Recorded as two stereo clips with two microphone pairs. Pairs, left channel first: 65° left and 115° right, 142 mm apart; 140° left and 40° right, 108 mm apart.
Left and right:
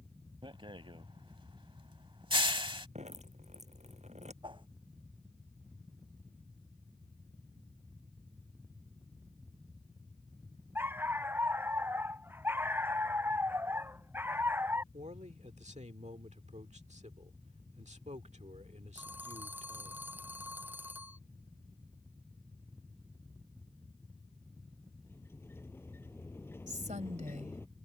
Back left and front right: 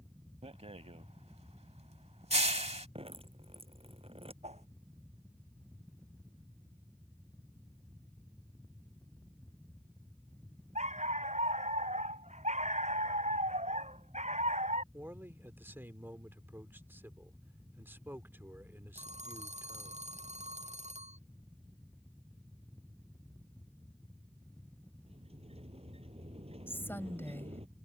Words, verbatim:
There you go. Worley at the same moment approached Sybil and spoke to her in a subdued tone. Sunday.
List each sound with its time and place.
0.4 s a rattle: 60° right
3.0 s dripping: 75° right
4.4 s a whoosh: 60° right
10.8 s a dog barking: 40° right
14.9 s a man speaking: 105° right
18.9 s a phone ringing: 40° right
25.1 s a sliding door: 10° right
26.7 s a woman speaking: 150° right